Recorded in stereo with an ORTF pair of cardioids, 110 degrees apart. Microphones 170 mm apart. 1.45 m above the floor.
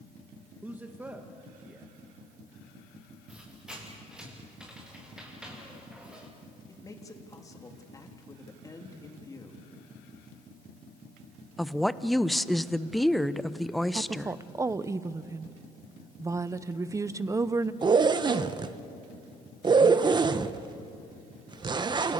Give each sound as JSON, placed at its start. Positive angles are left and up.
{"t": 0.6, "sound": "a man speaking", "azimuth_deg": -10, "distance_m": 1.6}
{"t": 3.3, "sound": "a squeak", "azimuth_deg": -5, "distance_m": 7.0}
{"t": 6.7, "sound": "a man speaking", "azimuth_deg": 20, "distance_m": 3.5}
{"t": 11.6, "sound": "a woman speaking", "azimuth_deg": 0, "distance_m": 0.9}
{"t": 13.9, "sound": "a woman speaking", "azimuth_deg": -20, "distance_m": 0.9}
{"t": 17.8, "sound": "a zipper", "azimuth_deg": -25, "distance_m": 0.9}